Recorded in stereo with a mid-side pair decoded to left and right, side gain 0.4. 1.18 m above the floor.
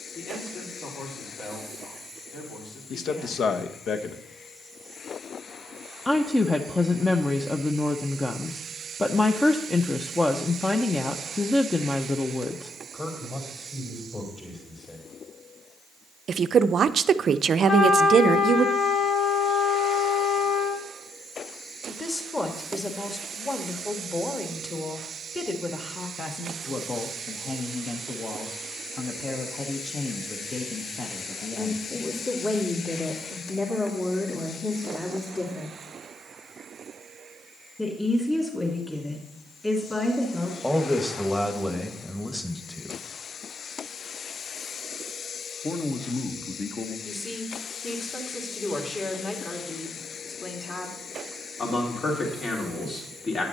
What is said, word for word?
The instant the horses' bells stopped, their voices He stepped aside, beckoning. I too had pleasant memories of the northern gums, but my first interest was in finding out who lived in my little woods. Kirk must see this book, Jason said. If you could watch the creature having its dinner, you would... This foot is a most wonderful boring tool, fitted with a hot... Fastened to a bolt and hanging against the wall hung a pair of heavy chains with gaping fetters at the end. And it was the way you did it. Never a word or a hint that I was different. The easiest way to get it is by the help... All this the lad lay and listened to. Horner was moved with equal... You see, he expects us to do our share of night guard duty, explained Todd. Among perfect animals, the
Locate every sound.
0.1 s a man speaking: 65° left, 3.5 m
2.9 s a man speaking: 65° left, 0.9 m
6.0 s a woman speaking: 20° left, 0.7 m
12.9 s a man speaking: 35° left, 3.5 m
16.3 s a woman speaking: 55° right, 0.5 m
17.7 s a trumpet: 60° left, 2.5 m
21.9 s a woman speaking: 25° left, 1.8 m
26.2 s a man speaking: 45° left, 1.2 m
31.6 s a woman speaking: 50° left, 2.5 m
37.8 s a woman speaking: 15° left, 2.5 m
40.6 s a man speaking: 10° left, 1.5 m
45.6 s a man speaking: 40° left, 1.1 m
47.0 s a woman speaking: 35° left, 2.5 m
51.6 s a man speaking: 55° left, 3 m